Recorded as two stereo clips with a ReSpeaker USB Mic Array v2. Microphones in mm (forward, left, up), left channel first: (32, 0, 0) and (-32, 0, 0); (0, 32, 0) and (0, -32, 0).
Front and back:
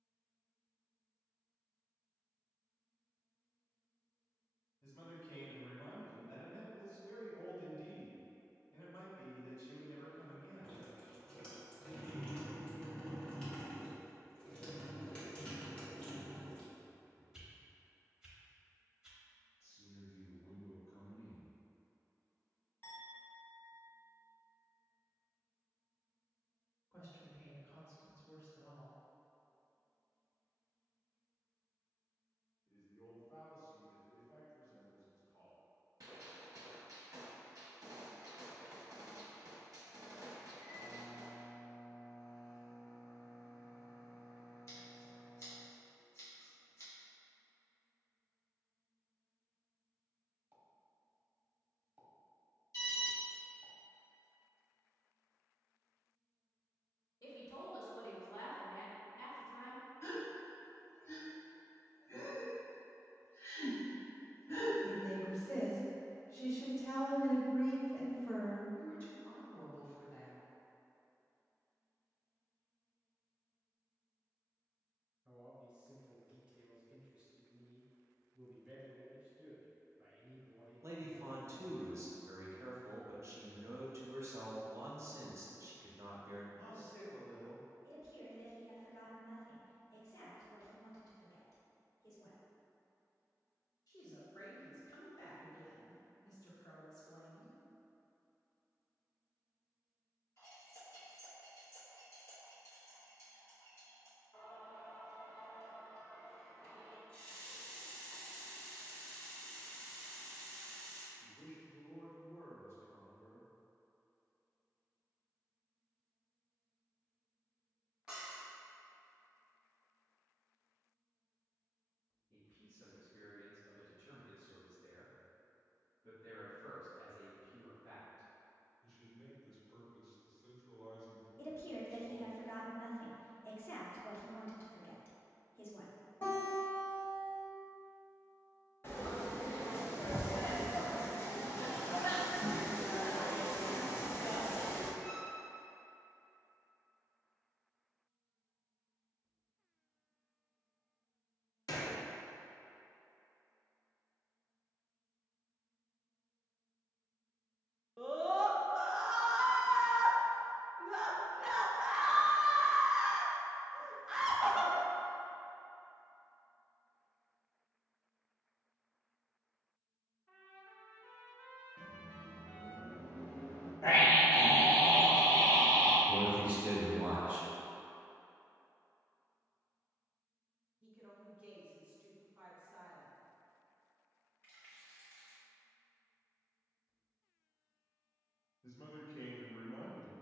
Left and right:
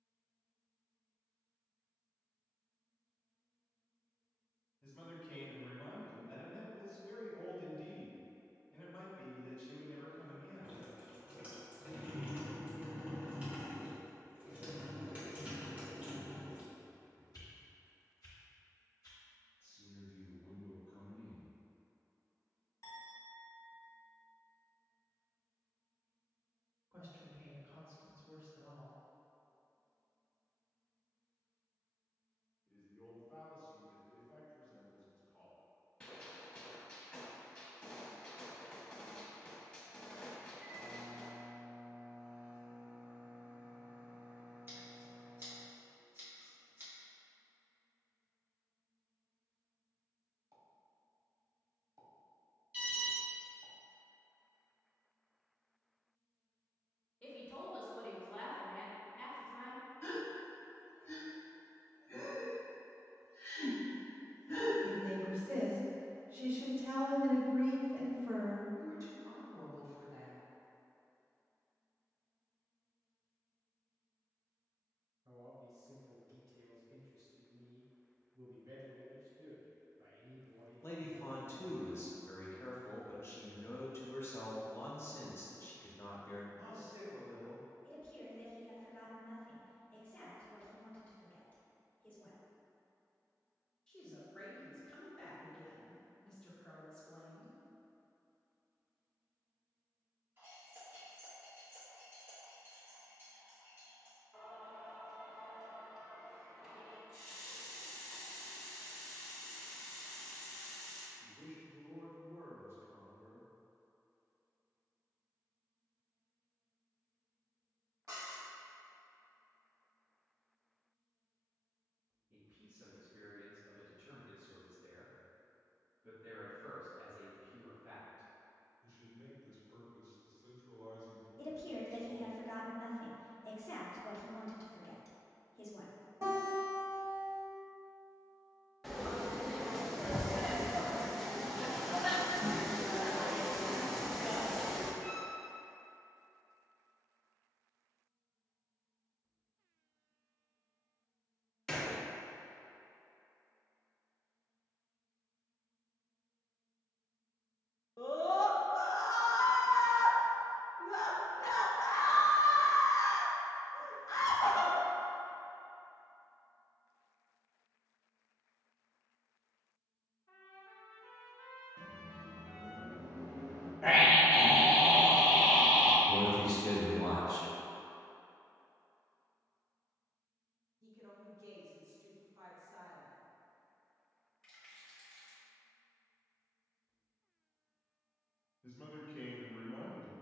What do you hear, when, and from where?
4.8 s a man speaking: 25° left, 1.4 m
10.6 s dripping: 55° right, 1.2 m
17.3 s a whoosh: 100° left, 0.9 m
19.6 s a man speaking: 35° left, 1.6 m
22.8 s a clink: 55° left, 1.1 m
26.9 s a woman speaking: 45° right, 1.9 m
32.7 s a man speaking: 20° left, 1.3 m
36.0 s a gunshot: 160° left, 0.8 m
40.6 s a microwave: 20° right, 0.7 m
44.7 s scissors: 40° right, 1.2 m
50.5 s a pop: 120° right, 0.9 m
52.7 s an alarm: 30° right, 1.6 m
57.2 s a woman speaking: 20° left, 1.2 m
60.0 s a gasp: 45° left, 1.6 m
64.8 s a woman speaking: 35° right, 1.2 m
68.8 s a woman speaking: 65° right, 1.9 m
75.2 s a man speaking: 105° right, 1.5 m
80.8 s a man speaking: 140° left, 0.7 m
86.5 s a man speaking: 60° right, 1.1 m
87.8 s a woman speaking: 25° left, 1.4 m
93.9 s a woman speaking: 10° left, 1.2 m
100.4 s cutlery clinking: 40° right, 1.4 m
104.3 s singing: 5° right, 1.5 m
107.1 s a running tap: 60° left, 1.0 m
111.2 s a man speaking: 45° right, 1.2 m
118.1 s dishes clattering: 105° right, 1.4 m
122.3 s a man speaking: 55° right, 1.8 m
128.8 s a man speaking: 85° right, 1.4 m
131.4 s a woman speaking: 50° left, 0.8 m
136.2 s a guitar: 50° right, 1.5 m
138.8 s frying: straight ahead, 0.5 m
145.0 s a violin: 15° left, 1.8 m
151.7 s a gunshot: 10° left, 0.5 m
158.0 s a scream: 100° left, 0.6 m
170.3 s a trumpet: 60° left, 0.9 m
171.8 s a microwave: 65° right, 0.9 m
173.8 s a scream: 10° right, 1.3 m
176.1 s a man speaking: 115° left, 0.9 m
180.8 s a woman speaking: 110° right, 1.3 m
184.4 s a rattle: 10° left, 1.3 m
188.6 s a man speaking: 25° left, 0.9 m